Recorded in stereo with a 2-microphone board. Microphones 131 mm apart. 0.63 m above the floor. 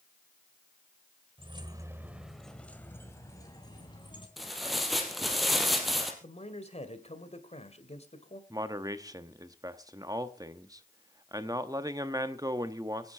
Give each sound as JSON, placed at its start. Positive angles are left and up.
{"t": 1.4, "sound": "keys jangling", "side_deg": -40, "distance_m": 1.7}
{"t": 4.4, "sound": "tearing paper", "side_deg": 0, "distance_m": 3.0}
{"t": 6.2, "sound": "a man speaking", "side_deg": 55, "distance_m": 2.0}
{"t": 8.5, "sound": "a man speaking", "side_deg": -25, "distance_m": 1.1}